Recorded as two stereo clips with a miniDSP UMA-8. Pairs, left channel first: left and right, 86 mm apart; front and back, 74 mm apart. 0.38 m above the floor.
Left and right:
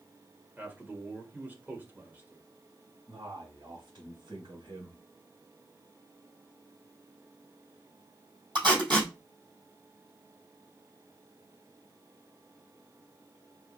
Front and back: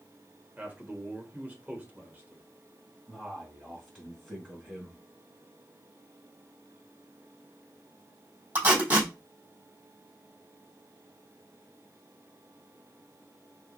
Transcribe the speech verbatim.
After the war, he was postmaster. I often think of him.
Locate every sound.
0.6 s a man speaking: 135° right, 1.5 m
3.1 s a man speaking: 110° right, 2.5 m
8.6 s tape being pulled: 120° right, 3.5 m